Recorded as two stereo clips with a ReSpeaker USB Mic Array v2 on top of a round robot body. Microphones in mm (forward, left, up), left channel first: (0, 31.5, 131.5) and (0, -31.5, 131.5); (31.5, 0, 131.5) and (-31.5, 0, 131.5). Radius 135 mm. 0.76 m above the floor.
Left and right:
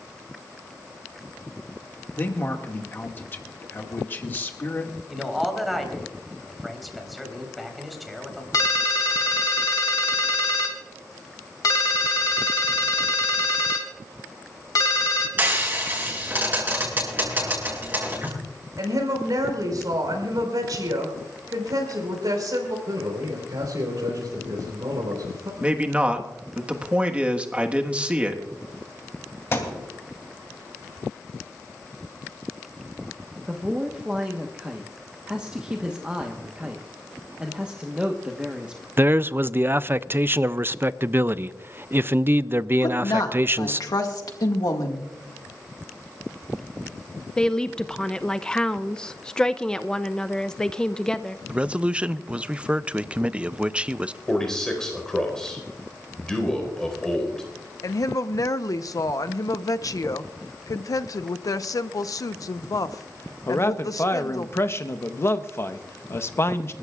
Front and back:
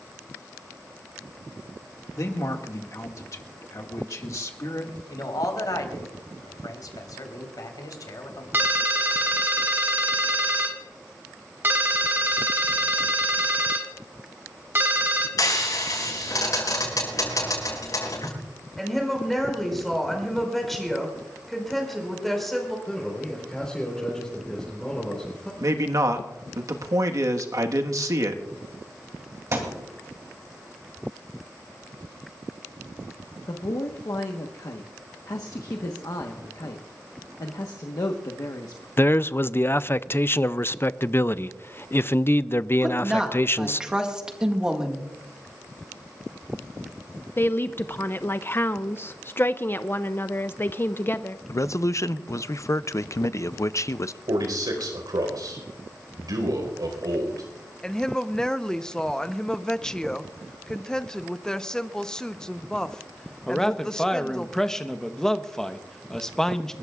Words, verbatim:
They mark the altitude at which his spirit. You know all that I do. Frank Spencer leaned back in his chair with a and him of Nerli's law and him of Vecchio, contented with their simple... Literally, if Cassio judges that there's none of us... Maybe not, but the point is, I didn't see it. The boy flying a kite has to keep his eye on the kite, and has to note the various... Theirs was the affectation of respectability, if indeed there be an affectation... Not by trust in woman. They leaped upon it like hounds, striking at one another as they came together. The resolution was referred to a committee of which he was forty-six across, duo of old. And him of Nerli saw, and him of Vecchio, contented with their simple suits of buff. A rapid-fire impression of a glove fight, a spine...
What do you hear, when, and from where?
2.1 s a man speaking: 35° left, 2 m
5.1 s a man speaking: straight ahead, 4 m
8.5 s a ringtone: 120° left, 1.4 m
15.4 s frying: 30° right, 8.5 m
18.8 s a woman speaking: 90° right, 4.5 m
22.9 s a man speaking: 80° right, 4 m
25.6 s a man speaking: 160° right, 1.5 m
29.5 s a thud: 135° left, 2.5 m
33.5 s a man speaking: 20° right, 1.2 m
39.0 s a man speaking: 45° right, 0.5 m
42.8 s a woman speaking: 100° left, 1.9 m
47.4 s a woman speaking: 20° left, 0.6 m
51.5 s a man speaking: 25° right, 0.6 m
54.3 s a man speaking: 170° left, 4.5 m
57.8 s a woman speaking: 75° left, 0.9 m
63.5 s a man speaking: 75° left, 1.0 m